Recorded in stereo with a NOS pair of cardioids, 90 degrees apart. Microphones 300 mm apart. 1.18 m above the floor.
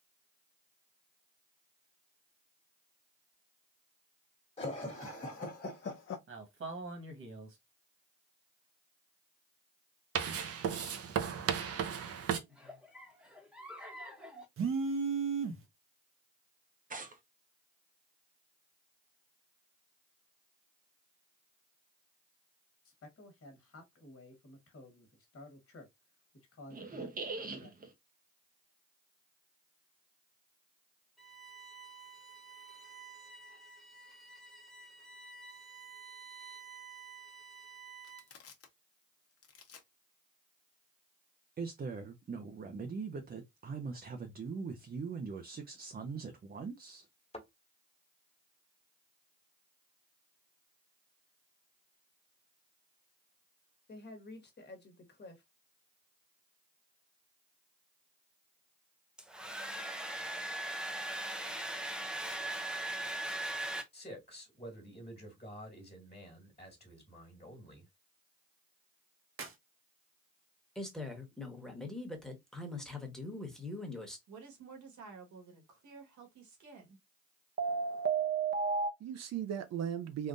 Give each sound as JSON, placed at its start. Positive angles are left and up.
{"t": 4.6, "sound": "laughter", "azimuth_deg": 20, "distance_m": 1.5}
{"t": 6.3, "sound": "a man speaking", "azimuth_deg": -45, "distance_m": 1.5}
{"t": 10.2, "sound": "writing", "azimuth_deg": -50, "distance_m": 0.7}
{"t": 12.5, "sound": "a giggle", "azimuth_deg": -5, "distance_m": 1.2}
{"t": 14.6, "sound": "a phone buzzing", "azimuth_deg": -45, "distance_m": 0.8}
{"t": 16.9, "sound": "tearing paper", "azimuth_deg": -30, "distance_m": 0.9}
{"t": 22.9, "sound": "a man speaking", "azimuth_deg": 45, "distance_m": 1.4}
{"t": 26.7, "sound": "a squeak", "azimuth_deg": -30, "distance_m": 0.8}
{"t": 31.2, "sound": "a violin", "azimuth_deg": 0, "distance_m": 1.2}
{"t": 38.0, "sound": "crushing", "azimuth_deg": 50, "distance_m": 1.0}
{"t": 41.6, "sound": "a woman speaking", "azimuth_deg": -30, "distance_m": 0.6}
{"t": 47.3, "sound": "a thud", "azimuth_deg": 20, "distance_m": 1.6}
{"t": 53.9, "sound": "a woman speaking", "azimuth_deg": 35, "distance_m": 1.4}
{"t": 59.2, "sound": "a hair dryer", "azimuth_deg": -5, "distance_m": 0.7}
{"t": 63.9, "sound": "a man speaking", "azimuth_deg": 20, "distance_m": 1.8}
{"t": 69.4, "sound": "a clap", "azimuth_deg": -45, "distance_m": 1.1}
{"t": 70.8, "sound": "a woman speaking", "azimuth_deg": 0, "distance_m": 1.4}
{"t": 74.3, "sound": "a woman speaking", "azimuth_deg": -70, "distance_m": 1.6}
{"t": 77.6, "sound": "an alarm", "azimuth_deg": -35, "distance_m": 0.7}
{"t": 79.0, "sound": "a man speaking", "azimuth_deg": -60, "distance_m": 0.6}